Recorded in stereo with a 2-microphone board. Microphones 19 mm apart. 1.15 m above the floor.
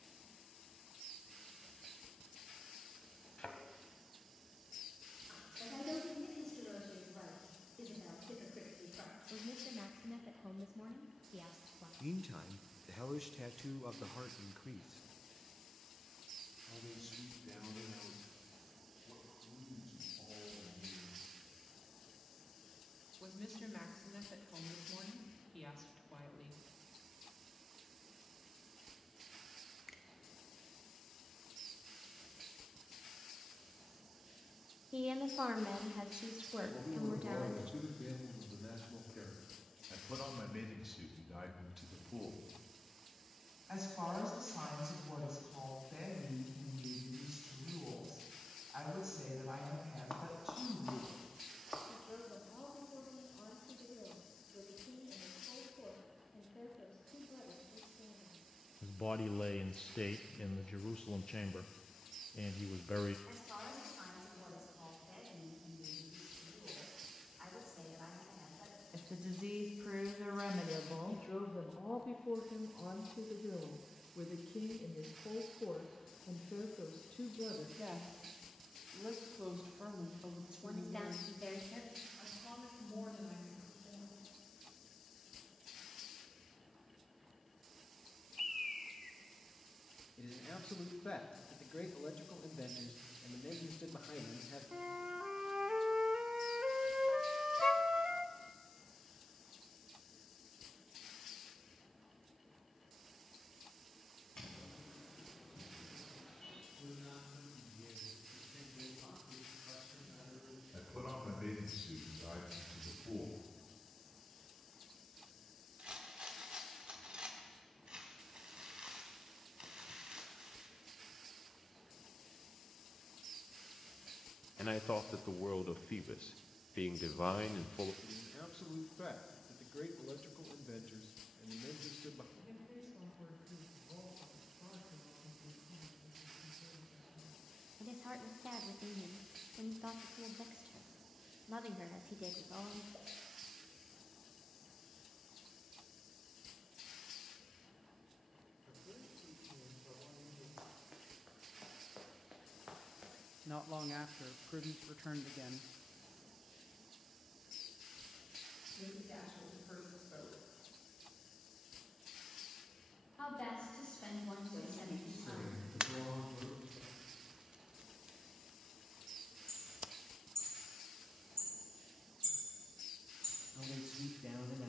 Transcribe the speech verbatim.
The title to Mister Roger is right. Isabel hypocritically fronts. Was Mister Maxineff at home this morning? He asked Fluff. Meantime, the hellish tattoo of the heart increased. How they sweep down and out. What crews you all are near. Was Mister Maxineff at home this morning? He asked quietly. He and the farm men had ceased work well, we and were down at the two examples of the national character. I put on my bathing suit and dived into the pool. As far as the science of what is called begging can give you these two rules, I would say that I have had but two rules. He broke them all before going on to the hills, where the king and his whole court and Ferthor's two brothers were standing. His body lay in state in the Jerusalem chamber, and he was buried. As far as the science of what is called begging can give you these two rules, I would say that I have had but... If the disease proves irremediable, he drove them all before him onto the hill, where the king and his whole court and Ferthor's two brothers. Yes. Lips closed firmly over the one is bound to be very careful. I promise more than I can perform. It is an absolute fact that the great electrical inventors and the men who stood behind them have... I put on my bathing suit and dived into the pool. And I thought that the world of Phoebus, being divine and full of... It is an absolute fact that the great electrical inventors and the men who stood behind... And his heart was sad within him when he thought the fool vexed her, loving her as he did with all his... Not long after, Prudence returned again. Missus Dashwood first spoke. How best to spend one's seventh time. How they sweep down and out.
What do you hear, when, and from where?
3.4 s a thud: 65° left (ahead or behind), 1.9 m
5.3 s a woman speaking: 20° left (ahead or behind), 3.5 m
9.3 s a woman speaking: 40° right (ahead or behind), 1.1 m
12.0 s a man speaking: 15° right (ahead or behind), 0.8 m
16.7 s a man speaking: 15° left (ahead or behind), 2.5 m
19.1 s a man speaking: 15° left (ahead or behind), 5.5 m
23.2 s a woman speaking: 20° left (ahead or behind), 2 m
29.9 s a finger snap: 5° left (ahead or behind), 0.7 m
34.9 s a woman speaking: 80° right, 1.6 m
36.7 s a man speaking: 30° left (ahead or behind), 2.5 m
39.9 s a man speaking: 20° right (ahead or behind), 2 m
43.7 s a woman speaking: 20° right (ahead or behind), 7.5 m
50.1 s knocking: 45° left (ahead or behind), 1.8 m
51.9 s a woman speaking: 80° left, 2 m
58.8 s a man speaking: 50° left (ahead or behind), 0.5 m
63.3 s a woman speaking: 25° right (ahead or behind), 7 m
68.9 s a woman speaking: 70° right (ahead or behind), 1.2 m
71.1 s a woman speaking: 50° left (ahead or behind), 1.2 m
77.8 s a woman speaking: 55° right (ahead or behind), 2 m
80.6 s a woman speaking: 20° left (ahead or behind), 2.5 m
82.2 s a woman speaking: 45° left (ahead or behind), 6 m
88.4 s a bird: 5° right (ahead or behind), 1.3 m
90.2 s a man speaking: 75° left (ahead or behind), 1.6 m
94.7 s a flute: 50° right (ahead or behind), 0.7 m
97.6 s a violin: 35° left (ahead or behind), 0.5 m
104.4 s footsteps: 45° left (ahead or behind), 5 m; by 106.6 s 35° left (ahead or behind), 6 m
106.8 s a man speaking: 10° left (ahead or behind), 7 m
110.7 s a man speaking: 25° right (ahead or behind), 4 m
115.8 s a rattle: 65° right (ahead or behind), 1.8 m
117.9 s crumpling: 60° right (ahead or behind), 2 m
124.6 s a man speaking: 75° left (ahead or behind), 0.7 m
128.0 s a man speaking: 40° left (ahead or behind), 1.5 m
132.3 s a woman speaking: 15° right (ahead or behind), 4 m
137.8 s a woman speaking: 55° right (ahead or behind), 1.3 m
142.9 s a pop: 25° right (ahead or behind), 3 m
148.7 s a man speaking: 75° right (ahead or behind), 4.5 m
150.6 s running footsteps: 35° right (ahead or behind), 3 m; by 153.1 s 55° right (ahead or behind), 4 m
153.4 s a man speaking: 45° right (ahead or behind), 0.6 m
158.8 s a woman speaking: 60° left (ahead or behind), 6.5 m
163.2 s a woman speaking: 80° left, 7 m
164.5 s a man speaking: 75° left (ahead or behind), 6.5 m
165.8 s a pop: 60° right (ahead or behind), 0.5 m
169.5 s hammering: 35° left (ahead or behind), 6 m
173.6 s a man speaking: 45° right (ahead or behind), 1.8 m